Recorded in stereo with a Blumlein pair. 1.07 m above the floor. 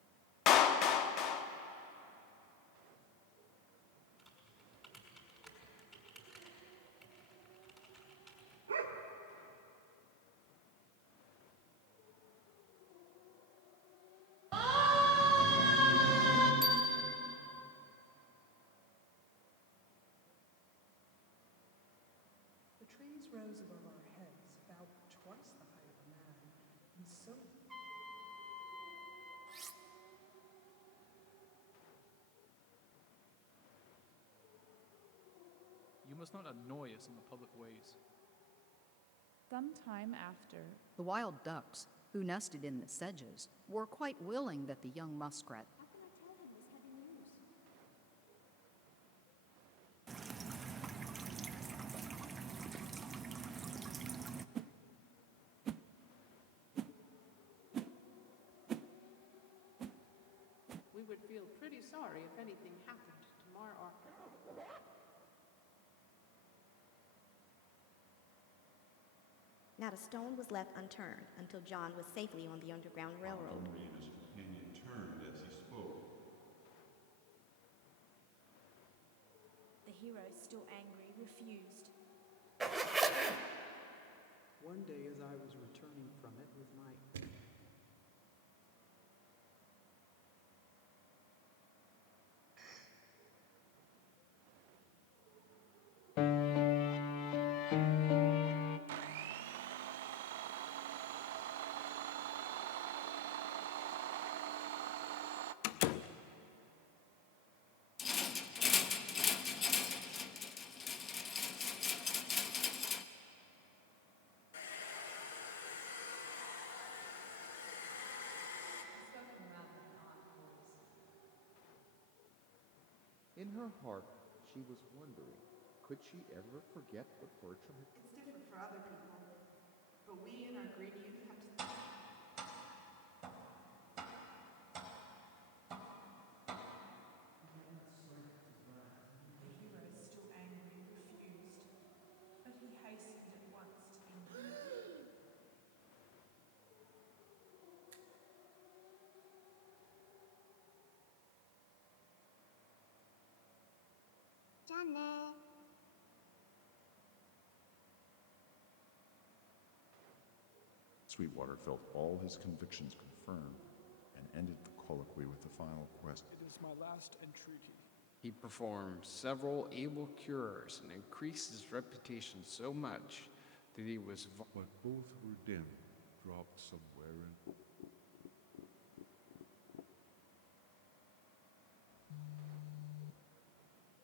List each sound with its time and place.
0.5 s a clap: 35° left, 1.7 m
4.2 s typing on a keyboard: 10° right, 6 m
8.7 s a dog barking: 70° right, 1.7 m
14.5 s a siren: 35° right, 6 m
16.6 s a bicycle bell: 15° left, 4.5 m
22.8 s a woman speaking: 15° right, 4 m
27.7 s a trumpet: 10° right, 3.5 m
29.5 s cutlery clinking: 20° right, 1.4 m
36.0 s a man speaking: 5° left, 0.9 m
39.5 s a woman speaking: 50° right, 0.7 m
41.0 s a woman speaking: 5° right, 0.6 m
45.8 s a woman speaking: 65° left, 3 m
50.1 s dripping: 15° right, 0.9 m
54.5 s a whoosh: 25° right, 0.7 m
60.9 s a woman speaking: 40° left, 2 m
64.0 s a zipper: 15° right, 1.9 m
69.8 s a woman speaking: 35° left, 1.4 m
73.2 s a man speaking: 40° right, 7.5 m
79.9 s a woman speaking: 50° right, 1.4 m
82.6 s a zipper: 15° right, 1.9 m
84.6 s a woman speaking: 25° left, 3 m
87.1 s a thud: 65° right, 1.5 m
92.6 s a cough: 20° right, 4.5 m
96.2 s a piano: 40° left, 1.4 m
98.9 s a blender: 55° right, 0.6 m
105.6 s a door slam: 45° left, 0.7 m
108.0 s a rattle: 20° left, 1.3 m
114.5 s a hair dryer: 65° left, 3.5 m
118.9 s a woman speaking: 60° right, 6.5 m
123.4 s a man speaking: 20° right, 1.0 m
128.0 s a woman speaking: 20° right, 8 m
131.6 s tapping: 30° right, 5 m
137.4 s a man speaking: 55° right, 9 m
139.4 s a woman speaking: 50° right, 7 m
144.3 s breathing: 60° right, 1.1 m
147.9 s a finger snap: 55° right, 2.0 m
154.7 s a woman speaking: 65° left, 0.5 m
161.1 s a man speaking: 55° left, 0.9 m
166.3 s a man speaking: 70° left, 0.6 m
168.2 s a man speaking: 15° left, 1.1 m
174.5 s a man speaking: 60° right, 0.8 m
177.5 s tapping: 60° left, 0.8 m
181.9 s a phone buzzing: 45° left, 0.6 m